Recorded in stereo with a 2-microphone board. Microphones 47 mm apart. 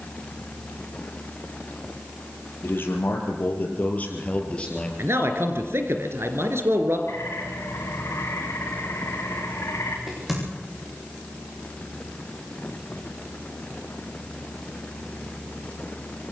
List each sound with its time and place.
2.6 s a man speaking: 50° left (ahead or behind), 4.5 m; by 4.9 s 20° left (ahead or behind), 3.5 m
5.0 s a man speaking: 65° right (ahead or behind), 2.5 m
7.1 s a bird: 85° left, 4.5 m
10.1 s a crack: 10° right (ahead or behind), 10 m